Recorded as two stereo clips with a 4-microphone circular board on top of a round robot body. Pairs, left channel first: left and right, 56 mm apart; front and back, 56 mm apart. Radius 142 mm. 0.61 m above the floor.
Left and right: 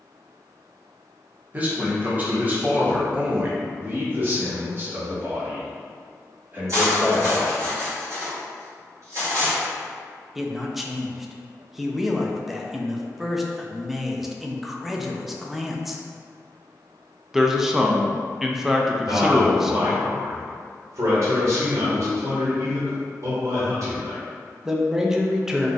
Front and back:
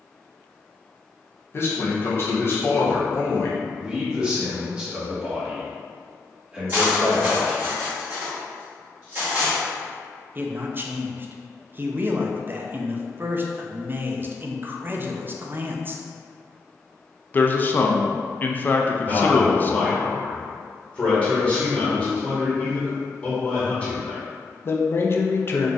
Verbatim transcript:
His twin goes to his father only. Leave the sins of the body and work biology. He had not changed. He realized that in the first amazed, incredulous glance. There's a sum, in fact a considerable sum. My honor. For at Terracina I was plundered even of my hunting knife. The Major returned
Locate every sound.
1.5 s a man speaking: 35° right, 1.2 m
3.8 s a man speaking: 115° right, 1.3 m
6.7 s cutlery clinking: 125° right, 1.6 m
10.3 s a man speaking: 175° right, 0.6 m
17.3 s a man speaking: 10° right, 0.5 m
19.1 s a man speaking: 75° right, 1.1 m
24.6 s a man speaking: 10° right, 0.6 m